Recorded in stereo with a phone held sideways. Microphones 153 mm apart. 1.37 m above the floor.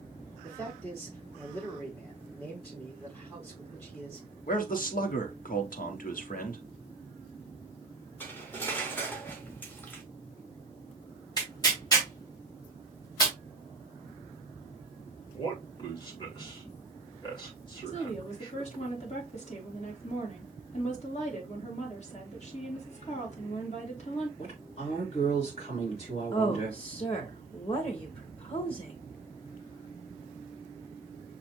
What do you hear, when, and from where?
0.4 s a man speaking: 15° left (ahead or behind), 4.5 m
4.5 s a man speaking: 65° left (ahead or behind), 1.1 m
8.2 s cutlery clinking: 10° left (ahead or behind), 1.0 m
11.4 s tearing paper: 25° left (ahead or behind), 2.0 m
15.3 s a man speaking: 30° left (ahead or behind), 2.5 m
17.9 s a woman speaking: 50° left (ahead or behind), 1.7 m
24.4 s a woman speaking: 45° left (ahead or behind), 1.9 m
26.3 s a woman speaking: 40° left (ahead or behind), 0.9 m